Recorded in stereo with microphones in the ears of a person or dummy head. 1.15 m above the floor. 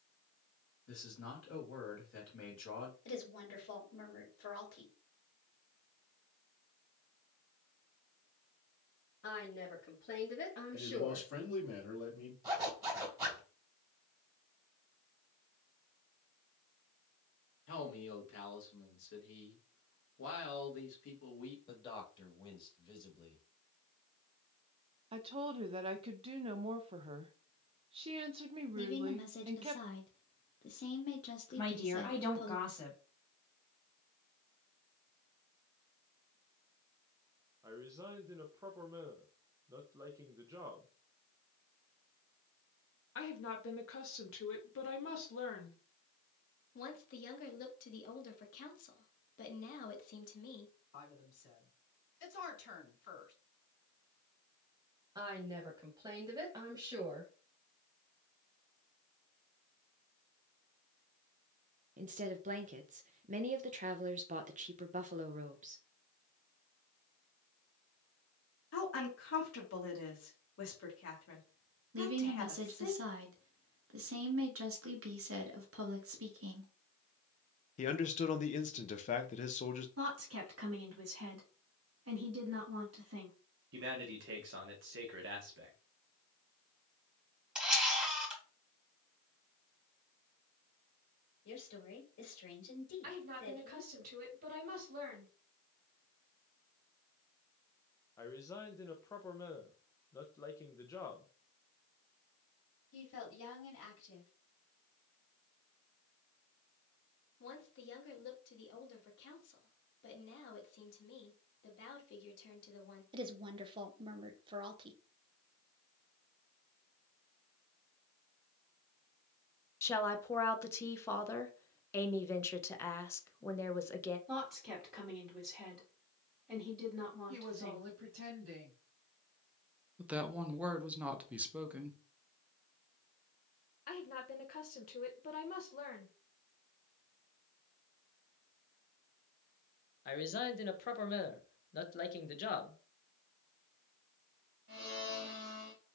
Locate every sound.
0.9 s a man speaking: 70° left (ahead or behind), 2 m
3.0 s a woman speaking: 80° left, 2.5 m
9.2 s a woman speaking: 55° left (ahead or behind), 1.8 m
10.7 s a man speaking: 80° left, 2 m
12.4 s a zipper: 20° right (ahead or behind), 2.5 m
17.7 s a man speaking: 75° left (ahead or behind), 1.8 m
21.7 s a man speaking: 30° left (ahead or behind), 1.7 m
25.1 s a woman speaking: 30° right (ahead or behind), 0.5 m
28.8 s a woman speaking: 40° left (ahead or behind), 0.8 m
31.6 s a woman speaking: 20° left (ahead or behind), 1.8 m
37.6 s a man speaking: 15° right (ahead or behind), 0.6 m
43.1 s a woman speaking: 65° left (ahead or behind), 1.1 m
46.8 s a woman speaking: 50° left (ahead or behind), 1.4 m
50.9 s a woman speaking: 80° left, 2.5 m
55.1 s a woman speaking: 20° right (ahead or behind), 1.2 m
62.0 s a woman speaking: 35° right (ahead or behind), 0.5 m
68.7 s a woman speaking: 65° left (ahead or behind), 1.9 m
71.9 s a woman speaking: 70° right (ahead or behind), 1.2 m
77.8 s a man speaking: 35° left (ahead or behind), 0.6 m
80.0 s a woman speaking: 75° right (ahead or behind), 1.8 m
83.7 s a man speaking: 60° right (ahead or behind), 1.0 m
87.5 s a camera shutter: 5° right (ahead or behind), 2 m
91.5 s a woman speaking: 85° left, 2.5 m
93.0 s a woman speaking: 50° right (ahead or behind), 2 m
98.2 s a man speaking: 15° left (ahead or behind), 0.6 m
102.9 s a woman speaking: 80° left, 2.5 m
107.4 s a woman speaking: 70° left (ahead or behind), 1.8 m
113.1 s a woman speaking: 30° right (ahead or behind), 0.7 m
119.8 s a woman speaking: 15° left (ahead or behind), 0.6 m
124.3 s a woman speaking: 15° right (ahead or behind), 2 m
127.3 s a woman speaking: 80° right, 1.8 m
130.0 s a woman speaking: 10° right (ahead or behind), 0.6 m
133.9 s a woman speaking: 45° left (ahead or behind), 0.8 m
140.1 s a man speaking: 50° left (ahead or behind), 0.9 m
144.7 s a blender: 55° right (ahead or behind), 1.4 m